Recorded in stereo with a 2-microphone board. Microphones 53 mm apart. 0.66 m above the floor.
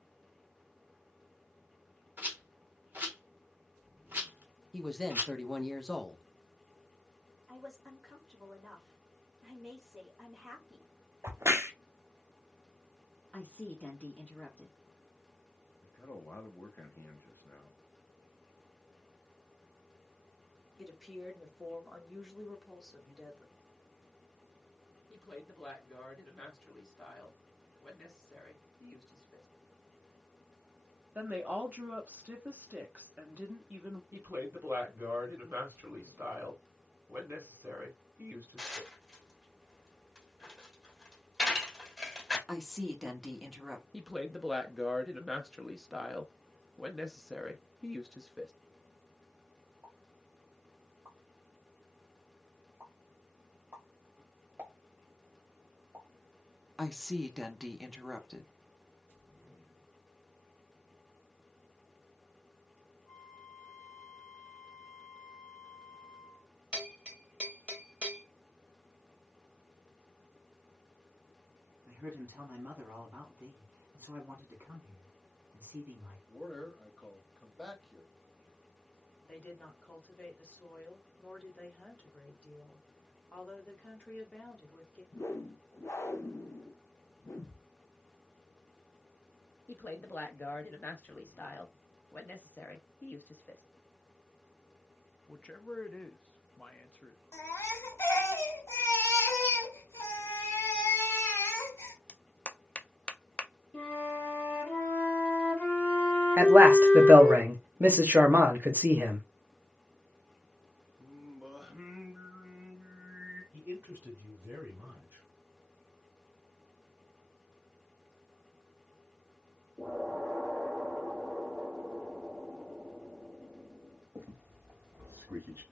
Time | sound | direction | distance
2.2 | a rattle | 35° right (ahead or behind) | 1.1 m
4.7 | a man speaking | 10° left (ahead or behind) | 0.6 m
7.5 | a woman speaking | centre (ahead or behind) | 1.7 m
11.2 | a crack | 55° right (ahead or behind) | 0.6 m
13.3 | a woman speaking | 25° left (ahead or behind) | 1.1 m
15.8 | a man speaking | 35° left (ahead or behind) | 0.9 m
20.8 | a woman speaking | 5° right (ahead or behind) | 1.4 m
25.1 | a woman speaking | 10° left (ahead or behind) | 1.6 m
31.1 | a woman speaking | 25° right (ahead or behind) | 1.0 m
34.1 | a woman speaking | 40° right (ahead or behind) | 2 m
38.6 | dishes clattering | centre (ahead or behind) | 1.6 m
42.5 | a woman speaking | 5° right (ahead or behind) | 1.0 m
43.9 | a woman speaking | 5° left (ahead or behind) | 0.5 m
49.8 | a pop | 40° right (ahead or behind) | 1.3 m
56.8 | a woman speaking | 5° right (ahead or behind) | 0.8 m
63.1 | a flute | 10° right (ahead or behind) | 1.9 m
66.7 | a bell | 20° right (ahead or behind) | 0.9 m
71.9 | a man speaking | 40° right (ahead or behind) | 1.9 m
76.3 | a man speaking | 5° right (ahead or behind) | 1.3 m
79.3 | a woman speaking | 25° left (ahead or behind) | 1.1 m
85.1 | a whoosh | 70° left (ahead or behind) | 0.6 m
89.7 | a woman speaking | 30° left (ahead or behind) | 0.9 m
95.3 | a man speaking | 20° left (ahead or behind) | 0.6 m
97.3 | a baby crying | 60° left (ahead or behind) | 1.3 m
102.1 | a clap | 20° left (ahead or behind) | 0.5 m
103.7 | a flute | 25° left (ahead or behind) | 1.2 m
106.4 | a man speaking | 40° right (ahead or behind) | 0.9 m
111.0 | singing | 10° right (ahead or behind) | 0.7 m
113.5 | a man speaking | 40° right (ahead or behind) | 1.9 m
119.8 | an explosion | 5° left (ahead or behind) | 1.3 m
124.2 | a squeak | 50° right (ahead or behind) | 1.5 m